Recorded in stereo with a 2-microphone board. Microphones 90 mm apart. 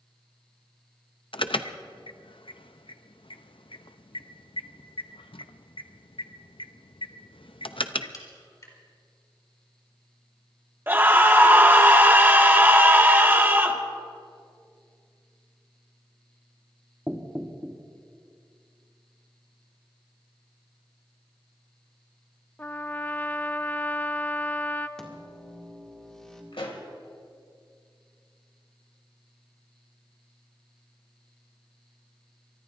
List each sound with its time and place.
1.3 s an alarm: 75° left (ahead or behind), 0.6 m
8.1 s a crack: 45° left (ahead or behind), 4 m
10.9 s a scream: 25° right (ahead or behind), 1.9 m
17.1 s knocking: 10° right (ahead or behind), 1.1 m
22.6 s a trumpet: 20° left (ahead or behind), 0.6 m
25.0 s a microwave: 5° left (ahead or behind), 2.5 m
26.5 s a pop: 80° left, 2.5 m